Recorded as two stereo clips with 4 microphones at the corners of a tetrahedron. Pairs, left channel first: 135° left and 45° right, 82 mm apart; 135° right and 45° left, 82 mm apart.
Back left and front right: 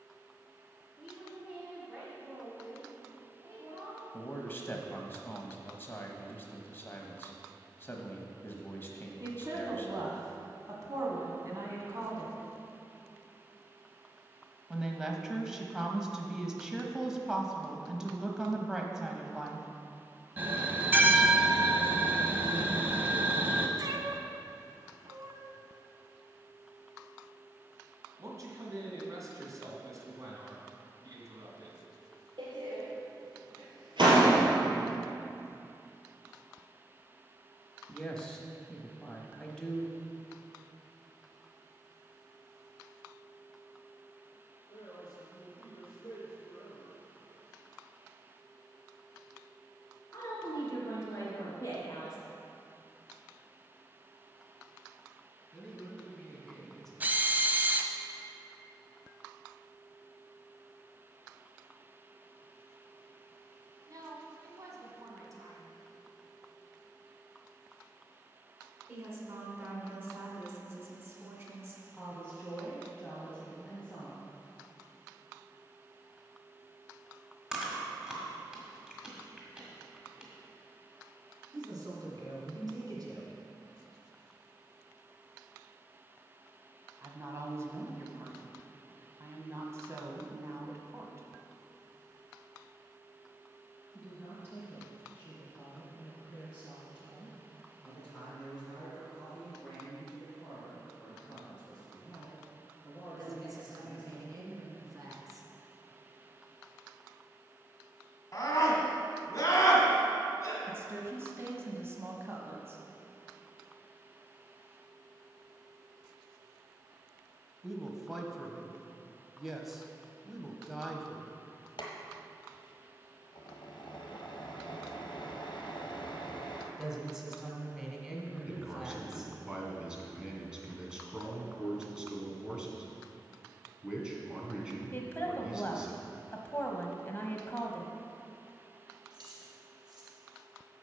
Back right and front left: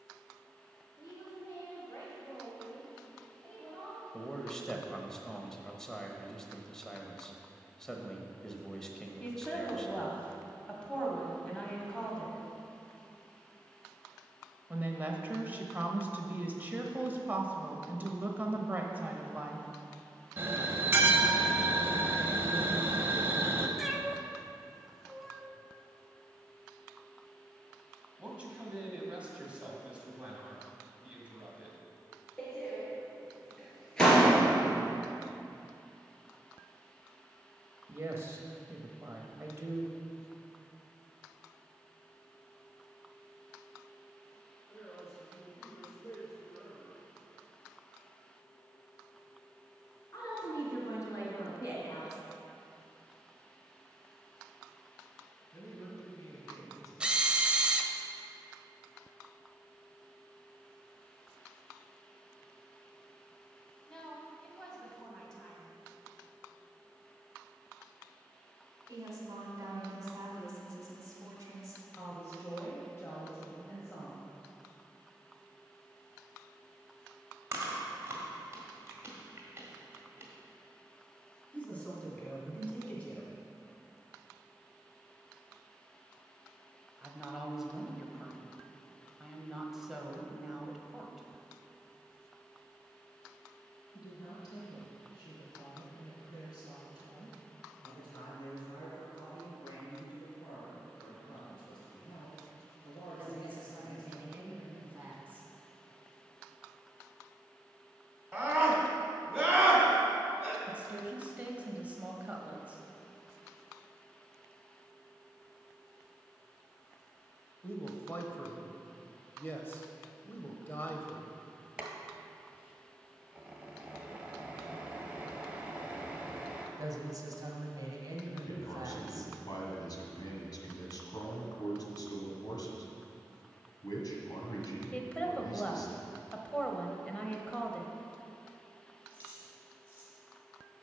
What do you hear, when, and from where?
1.0 s a woman speaking: 125° right, 2 m; by 4.0 s 60° right, 2 m
4.1 s a man speaking: 150° left, 1.1 m
9.2 s a woman speaking: 60° right, 1.8 m
14.7 s a woman speaking: 25° left, 1.0 m
20.4 s a bell: 5° left, 0.9 m
23.8 s a cat meowing: 40° right, 0.8 m
28.2 s a man speaking: 25° right, 2 m
32.4 s a door slam: 55° right, 3 m
37.9 s a woman speaking: 60° left, 1.0 m
44.7 s a man speaking: 170° left, 3 m
50.1 s a woman speaking: 175° right, 3 m
55.5 s a man speaking: 145° right, 2 m
57.0 s a drill: 15° right, 0.6 m
63.9 s a woman speaking: 55° right, 2 m
68.9 s a woman speaking: 5° left, 2.5 m
72.0 s a woman speaking: 160° right, 1.8 m
77.5 s chewing: 25° left, 1.8 m
81.5 s a man speaking: 65° right, 2.5 m
87.0 s a woman speaking: 35° right, 1.3 m
93.9 s a woman speaking: 150° right, 3.5 m
97.8 s a man speaking: 140° right, 3.5 m
103.2 s a woman speaking: 20° right, 2 m
108.3 s a scream: 130° left, 1.7 m
110.6 s a woman speaking: 15° right, 1.3 m
117.6 s a man speaking: 125° right, 1.0 m
121.8 s boiling: 120° left, 1.4 m
126.8 s a woman speaking: 35° left, 1.6 m
128.5 s a man speaking: 125° right, 1.8 m
134.9 s a woman speaking: 165° left, 1.0 m
139.1 s keys jangling: 15° right, 2.5 m